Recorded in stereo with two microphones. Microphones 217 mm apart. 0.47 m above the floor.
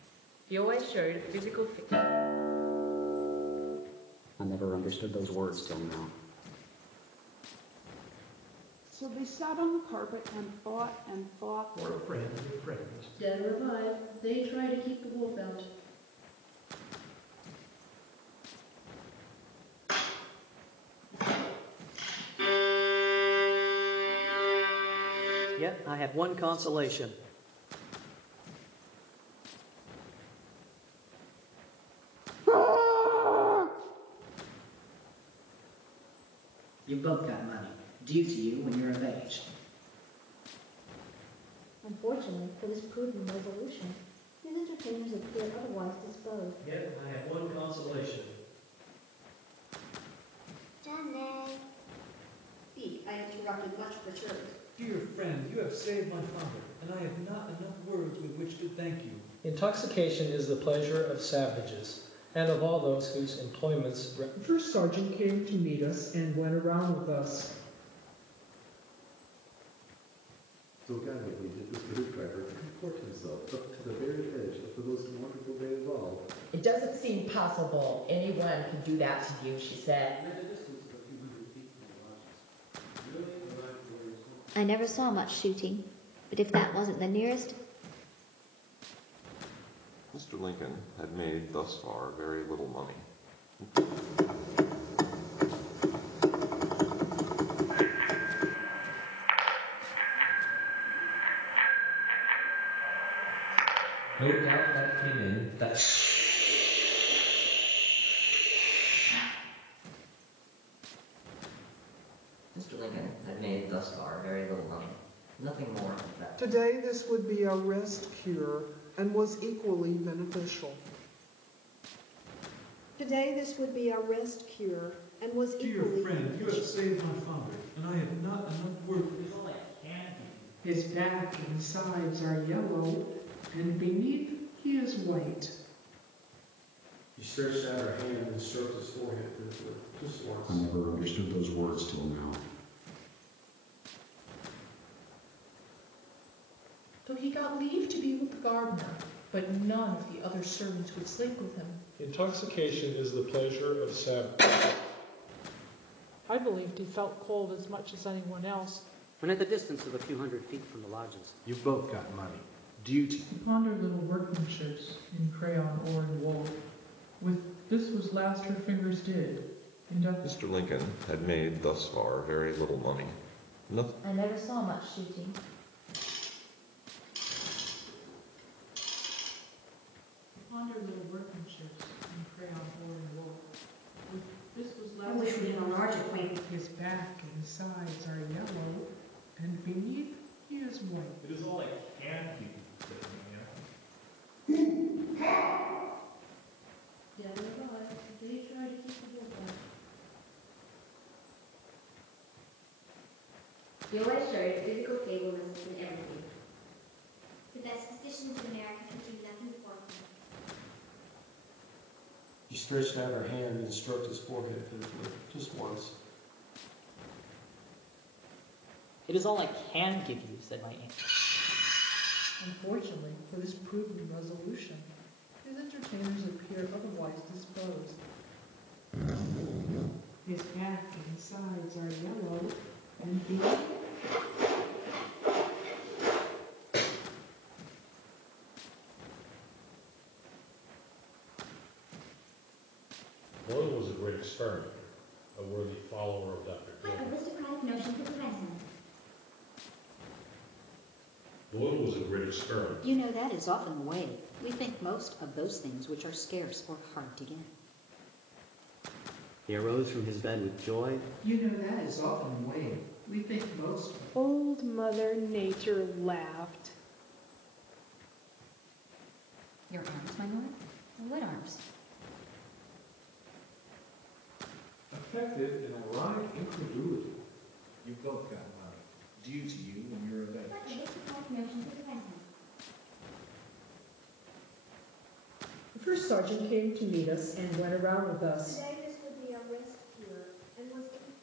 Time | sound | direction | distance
0.5 | a woman speaking | 60° right (ahead or behind) | 1.6 m
1.9 | a guitar | 55° left (ahead or behind) | 6 m
4.4 | a man speaking | 20° left (ahead or behind) | 1.6 m
8.9 | a woman speaking | 25° right (ahead or behind) | 1.0 m
11.8 | a man speaking | centre (ahead or behind) | 6 m
13.2 | a woman speaking | 70° left (ahead or behind) | 8.5 m
19.9 | a crack | 75° left (ahead or behind) | 5.5 m
22.4 | a violin | 80° right | 2 m
25.6 | a man speaking | 10° right (ahead or behind) | 0.8 m
32.5 | a scream | 20° right (ahead or behind) | 0.7 m
36.9 | a man speaking | 60° right (ahead or behind) | 6 m
41.8 | a woman speaking | 20° left (ahead or behind) | 1.9 m
46.6 | a man speaking | 60° left (ahead or behind) | 9.5 m
50.8 | a woman speaking | 35° left (ahead or behind) | 1.8 m
52.8 | a woman speaking | 40° left (ahead or behind) | 7 m
54.8 | a man speaking | 45° right (ahead or behind) | 2.5 m
59.4 | a man speaking | centre (ahead or behind) | 1.7 m
64.4 | a woman speaking | 50° right (ahead or behind) | 1.8 m
70.9 | a man speaking | 5° left (ahead or behind) | 6 m
76.5 | a woman speaking | 65° right (ahead or behind) | 1.7 m
80.2 | a man speaking | 80° left | 8.5 m
84.5 | a woman speaking | 35° left (ahead or behind) | 0.9 m
86.5 | knocking | 10° right (ahead or behind) | 4.5 m
90.1 | a man speaking | 20° left (ahead or behind) | 1.3 m
93.8 | keys jangling | 15° left (ahead or behind) | 0.7 m
97.7 | a bicycle bell | 25° right (ahead or behind) | 2.5 m
104.2 | a man speaking | 60° left (ahead or behind) | 2.5 m
105.8 | a hiss | 60° right (ahead or behind) | 3 m
112.5 | a man speaking | 50° right (ahead or behind) | 6.5 m
116.4 | a woman speaking | 15° right (ahead or behind) | 1.6 m
123.0 | a woman speaking | 35° left (ahead or behind) | 1.4 m
125.6 | a man speaking | 75° left (ahead or behind) | 4.5 m
129.1 | a man speaking | 80° left | 5.5 m
130.6 | a woman speaking | 70° right (ahead or behind) | 4.5 m
137.2 | a man speaking | 60° left (ahead or behind) | 5.5 m
140.5 | a man speaking | 70° left (ahead or behind) | 3.5 m
147.1 | a woman speaking | 50° left (ahead or behind) | 2.0 m
152.0 | a man speaking | 35° left (ahead or behind) | 2 m
154.4 | a gunshot | 55° left (ahead or behind) | 0.9 m
156.3 | a woman speaking | 25° right (ahead or behind) | 1.1 m
159.2 | a man speaking | 10° right (ahead or behind) | 1.1 m
161.5 | a man speaking | 5° left (ahead or behind) | 1.3 m
163.3 | a woman speaking | 65° right (ahead or behind) | 2.5 m
170.2 | a man speaking | 50° left (ahead or behind) | 1.1 m
174.0 | a woman speaking | 20° left (ahead or behind) | 2 m
175.9 | ticking | 70° right (ahead or behind) | 4.5 m
180.4 | a woman speaking | 75° left (ahead or behind) | 4.5 m
185.1 | a woman speaking | 75° left (ahead or behind) | 3.5 m
186.5 | a woman speaking | 60° right (ahead or behind) | 2.5 m
191.2 | a man speaking | 65° left (ahead or behind) | 6.5 m
194.5 | a shout | 50° left (ahead or behind) | 6.5 m
197.2 | a woman speaking | 55° left (ahead or behind) | 9 m
203.9 | a woman speaking | 75° left (ahead or behind) | 10 m
207.5 | a woman speaking | 75° left (ahead or behind) | 9 m
212.5 | a man speaking | 30° left (ahead or behind) | 3.5 m
219.1 | a man speaking | 25° left (ahead or behind) | 1.4 m
221.0 | cutlery clinking | 75° left (ahead or behind) | 2.5 m
222.4 | a woman speaking | 60° left (ahead or behind) | 2.5 m
228.9 | a zipper | centre (ahead or behind) | 1.8 m
230.3 | a woman speaking | 35° left (ahead or behind) | 5.5 m
233.0 | a drawer | 65° right (ahead or behind) | 7 m
236.7 | a snare drum | 50° left (ahead or behind) | 0.9 m
243.5 | a man speaking | 20° left (ahead or behind) | 2.0 m
246.8 | a woman speaking | 65° left (ahead or behind) | 7 m
251.5 | a man speaking | 60° left (ahead or behind) | 6.5 m
252.8 | a woman speaking | 25° left (ahead or behind) | 1.4 m
259.5 | a man speaking | 10° right (ahead or behind) | 1.2 m
261.2 | a woman speaking | 65° left (ahead or behind) | 7.5 m
264.1 | a woman speaking | 5° left (ahead or behind) | 0.9 m
269.7 | a woman speaking | 45° right (ahead or behind) | 2 m
274.9 | a man speaking | 35° left (ahead or behind) | 5 m
277.8 | a man speaking | 50° right (ahead or behind) | 7 m
280.5 | a woman speaking | 40° right (ahead or behind) | 4 m
285.8 | a woman speaking | 55° right (ahead or behind) | 1.4 m
288.5 | a woman speaking | 15° right (ahead or behind) | 9 m